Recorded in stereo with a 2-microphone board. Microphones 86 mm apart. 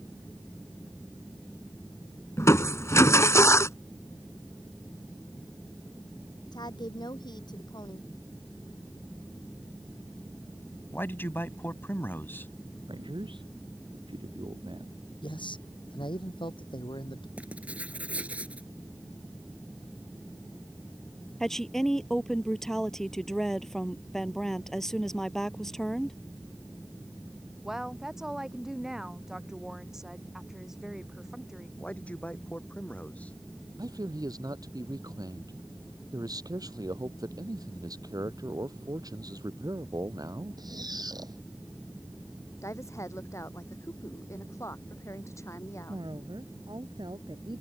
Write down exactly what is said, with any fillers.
Todd gave no heed to the pony. Why did you bite poor Primrose? Rangers? Repeated the old man. Yes, and I even felt that they were in the... Had she any open brutality to dread from Van Brandt as soon as my back was turned? Well, that's all I can do now, Doctor Warren said, after his very perfunctory... Why did you bite poor Primrose? I fear he is not to be reclaimed. There is scarcely a hope that anything in his character or fortunes is repairable now. Diva's head looked out like a cuckoo in a clock preparing to chime the hour. Moreover, I felt that each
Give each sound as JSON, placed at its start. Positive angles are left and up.
{"t": 2.4, "sound": "crushing", "side_deg": 35}
{"t": 6.5, "sound": "a woman speaking", "side_deg": 60}
{"t": 10.9, "sound": "a man speaking", "side_deg": 25}
{"t": 12.9, "sound": "a man speaking", "side_deg": -85}
{"t": 15.2, "sound": "a man speaking", "side_deg": 85}
{"t": 17.4, "sound": "writing", "side_deg": -15}
{"t": 21.4, "sound": "a woman speaking", "side_deg": 5}
{"t": 27.6, "sound": "a woman speaking", "side_deg": -5}
{"t": 31.8, "sound": "a man speaking", "side_deg": 15}
{"t": 33.8, "sound": "a man speaking", "side_deg": -50}
{"t": 40.6, "sound": "a squeak", "side_deg": -55}
{"t": 42.6, "sound": "a woman speaking", "side_deg": 35}
{"t": 45.9, "sound": "a woman speaking", "side_deg": -70}